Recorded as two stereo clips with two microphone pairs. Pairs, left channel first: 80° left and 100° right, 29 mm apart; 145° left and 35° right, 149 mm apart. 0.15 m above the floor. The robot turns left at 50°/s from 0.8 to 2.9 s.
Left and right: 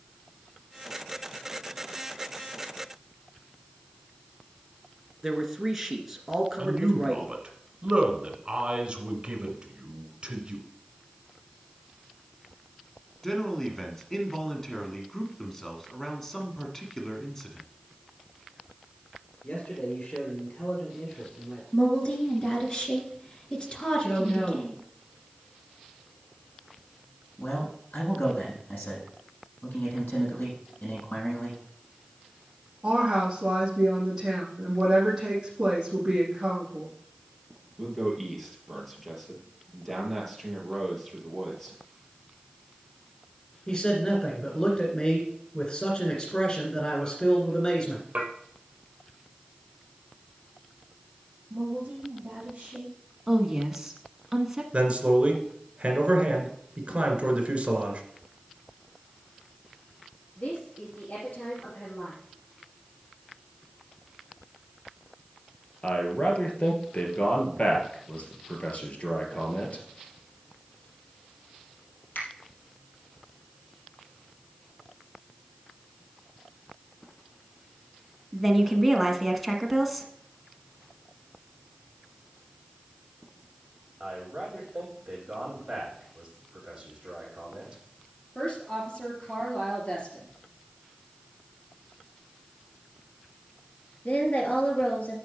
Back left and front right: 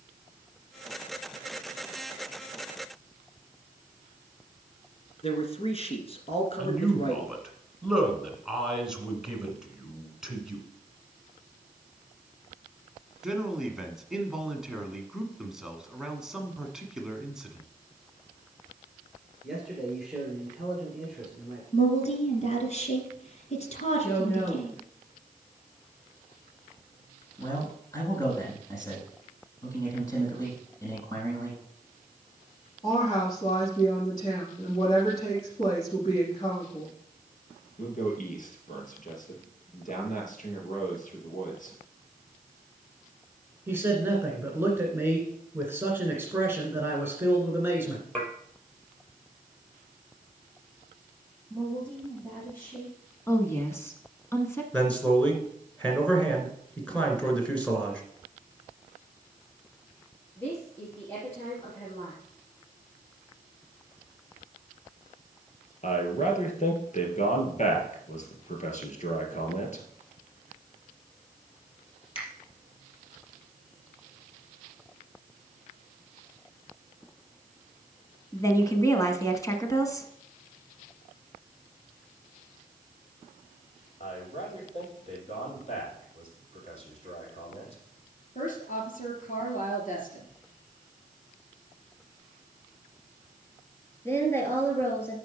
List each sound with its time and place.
5.2 s a man speaking: 175° left, 1.6 m
6.6 s a man speaking: 120° right, 1.9 m
13.2 s a man speaking: 40° left, 1.4 m
19.4 s a man speaking: 50° left, 3 m
21.7 s a woman speaking: 125° left, 2.5 m
24.0 s a woman speaking: 70° left, 2.5 m
27.4 s a man speaking: 75° left, 5.5 m
32.8 s a woman speaking: 170° right, 4.5 m
37.8 s a man speaking: 165° left, 3 m
43.7 s a man speaking: 35° left, 2 m
48.1 s dishes clattering: 135° right, 2.5 m
51.5 s a woman speaking: 135° right, 3.5 m
53.3 s a woman speaking: 170° right, 1.1 m
54.7 s a man speaking: 140° right, 2.5 m
60.4 s a woman speaking: 70° left, 3.5 m
65.8 s a man speaking: 115° left, 2.5 m
72.2 s a finger snap: 95° left, 3 m
78.3 s a woman speaking: 165° left, 1.1 m
84.0 s a man speaking: 170° right, 5.5 m
88.3 s a woman speaking: 125° left, 3 m
94.0 s a woman speaking: 70° left, 2.5 m